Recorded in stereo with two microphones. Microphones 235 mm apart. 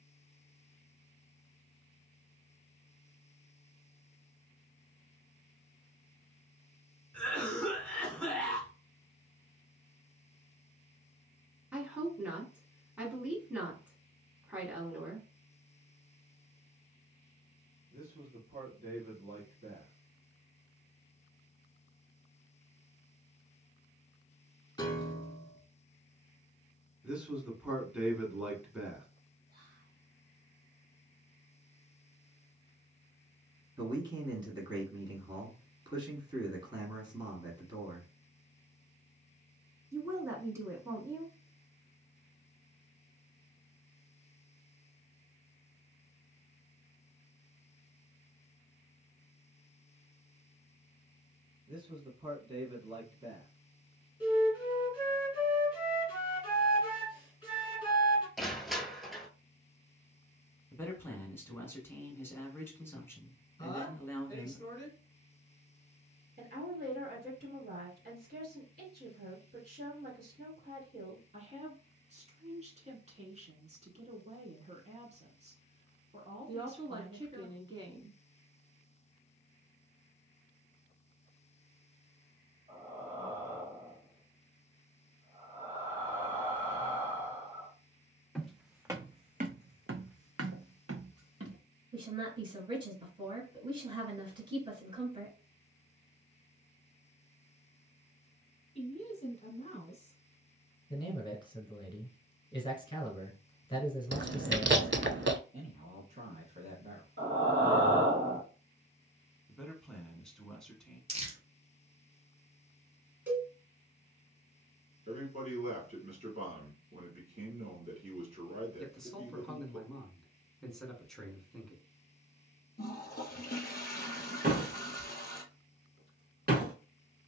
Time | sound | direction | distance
7.1 | a cough | 5° left (ahead or behind) | 1.4 m
11.7 | a woman speaking | 5° right (ahead or behind) | 1.4 m
17.9 | a man speaking | 45° right (ahead or behind) | 1.6 m
24.8 | a piano | 20° left (ahead or behind) | 0.8 m
27.0 | a man speaking | 5° right (ahead or behind) | 1.3 m
29.5 | whispering | 45° right (ahead or behind) | 2.5 m
33.8 | a man speaking | 20° right (ahead or behind) | 1.4 m
39.9 | a woman speaking | 10° right (ahead or behind) | 1.2 m
51.7 | a man speaking | 20° right (ahead or behind) | 1.1 m
54.2 | a flute | 20° left (ahead or behind) | 1.4 m
58.4 | crushing | centre (ahead or behind) | 0.8 m
60.7 | a man speaking | 10° left (ahead or behind) | 1.2 m
63.6 | a woman speaking | 20° left (ahead or behind) | 1.8 m
66.4 | a woman speaking | 40° right (ahead or behind) | 2 m
71.3 | a woman speaking | 30° right (ahead or behind) | 1.5 m
76.5 | a woman speaking | 20° right (ahead or behind) | 1.2 m
82.7 | breathing | 35° right (ahead or behind) | 2 m
88.3 | footsteps | 5° left (ahead or behind) | 0.9 m
91.9 | a woman speaking | 25° right (ahead or behind) | 2.0 m
98.8 | a woman speaking | 30° left (ahead or behind) | 1.3 m
100.9 | a man speaking | 20° left (ahead or behind) | 1.4 m
104.1 | chewing | 50° right (ahead or behind) | 0.5 m
105.5 | a man speaking | 30° right (ahead or behind) | 1.2 m
107.2 | breathing | 50° right (ahead or behind) | 1.5 m
109.5 | a man speaking | centre (ahead or behind) | 1.1 m
111.1 | crumpling | 30° right (ahead or behind) | 1.0 m
113.3 | a cowbell | 10° right (ahead or behind) | 1.3 m
115.1 | a man speaking | 30° right (ahead or behind) | 2.0 m
118.8 | a man speaking | centre (ahead or behind) | 1.1 m
122.8 | a toilet flushing | 40° left (ahead or behind) | 0.6 m
124.4 | a door slam | 45° right (ahead or behind) | 1.1 m